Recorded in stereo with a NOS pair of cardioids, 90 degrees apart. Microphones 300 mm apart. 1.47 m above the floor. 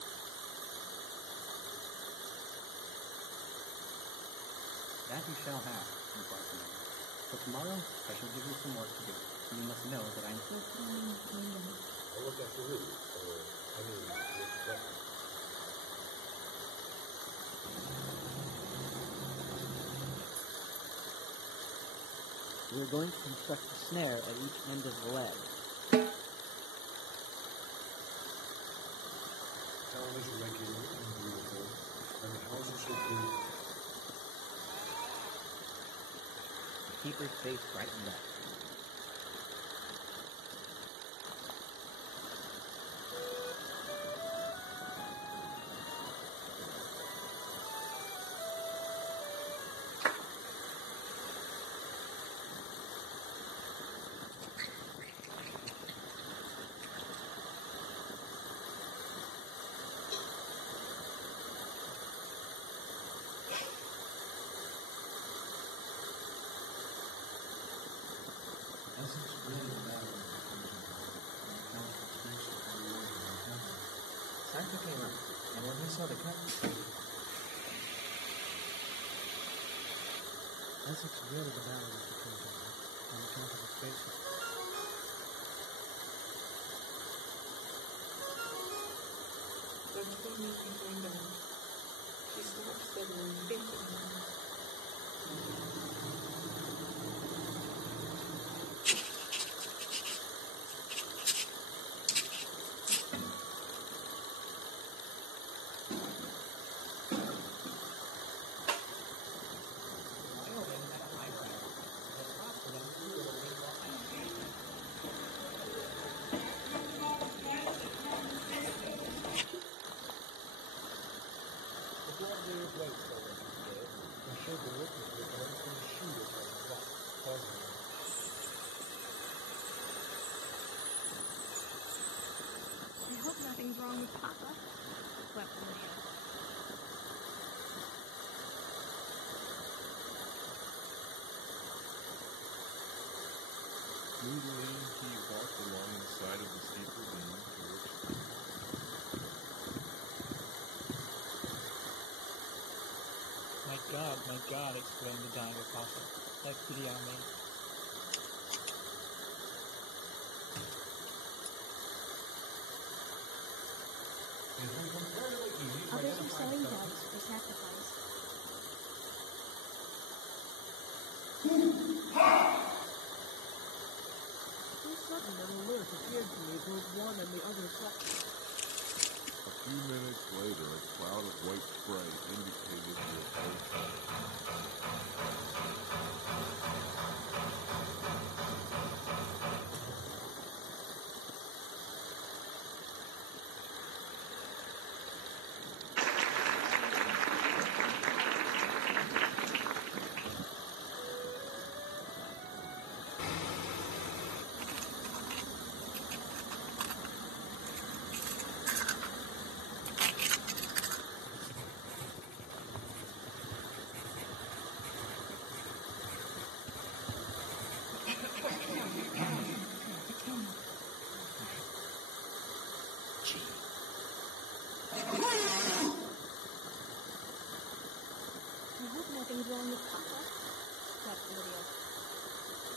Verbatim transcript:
That you shall have, replied the man. But tomorrow I shall give you some work to do. You must know that I am... I'll look after you, or, I mean, with breakfast. We're going to construct a snare at each end of the leg. Town is regular and beautiful, and the houses are good. The keeper's face brightened up. Sancho came up, and when he saw the captain, Essex really devoured the kingdom on account of its faces. When the queen came down, she stopped steadily thinking about it. I hope nothing's wrong with Papa, wept Lydia. Moodily, he walked along the side of the steep ravine towards My God, my God, exclaimed the dying apostle. Have pity on me. Others are selling doves for sacrifice. So sudden an alert appeared to me, both one and the other slept. A few minutes later, a cloud of white spray indicated the approach. Nothing's wrong with Papa, wept Lydia.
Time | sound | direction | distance
5.1 | a man speaking | 10° right | 2.5 m
10.5 | a woman speaking | 55° right | 3.5 m
12.1 | a man speaking | 25° right | 5 m
14.1 | a cat meowing | 45° right | 6 m
17.6 | boiling | 25° right | 6.5 m
20.4 | keys jangling | 30° right | 4.5 m
22.7 | a man speaking | 15° left | 0.9 m
25.9 | a snare drum | 35° right | 0.6 m
29.9 | a man speaking | 35° right | 5.5 m
32.8 | a cat meowing | 35° right | 6 m
36.9 | a man speaking | 10° right | 1.1 m
43.1 | a flute | 10° left | 2 m
50.0 | a clap | 50° right | 3 m
54.3 | chewing | 50° right | 5 m
60.1 | a cowbell | 65° left | 1.3 m
63.5 | breathing | 25° left | 1.8 m
69.0 | a man speaking | 45° right | 8.5 m
74.5 | a man speaking | 40° right | 5.5 m
76.5 | sawing | 35° right | 2.5 m
80.8 | a man speaking | 40° right | 1.1 m
84.2 | a ringtone | 60° right | 5 m
89.9 | a woman speaking | 30° right | 6 m
95.2 | boiling | 55° right | 8.5 m
98.8 | writing | straight ahead | 1.2 m
103.1 | a guitar | 40° right | 7.5 m
105.9 | a thud | 40° right | 8.5 m
108.7 | breaking glass | 60° right | 2.5 m
110.2 | a man speaking | 70° right | 9 m
113.8 | a zipper | 20° left | 2 m
119.5 | tapping | 30° right | 5.5 m
122.1 | a man speaking | 40° right | 4.5 m
127.9 | a drill | 40° right | 6 m
133.1 | a woman speaking | 65° left | 1.6 m
144.2 | a man speaking | 40° right | 1.1 m
148.0 | tapping | 20° right | 4 m
153.7 | a man speaking | 20° left | 1.3 m
158.1 | crushing | 20° left | 0.9 m
160.6 | a squeak | 50° right | 6.5 m
164.6 | a man speaking | 55° right | 7.5 m
165.9 | a woman speaking | 70° right | 3 m
171.4 | a shout | 60° left | 2.5 m
174.8 | a woman speaking | 40° left | 1.0 m
178.0 | crumpling | 55° left | 2 m
179.5 | a man speaking | 70° right | 0.7 m
183.0 | hammering | 45° right | 6.5 m
189.7 | a clunk | 60° right | 7 m
196.0 | a clap | 55° right | 0.9 m
201.0 | a flute | 40° right | 7 m
203.2 | hammering | 70° left | 2.5 m
204.5 | cutlery clinking | 70° right | 1.6 m
211.1 | writing | 60° right | 7 m
217.9 | throat clearing | 30° right | 3.5 m
223.2 | whispering | 40° right | 0.9 m
224.9 | a scream | 5° right | 2.5 m
228.8 | a woman speaking | 20° right | 3 m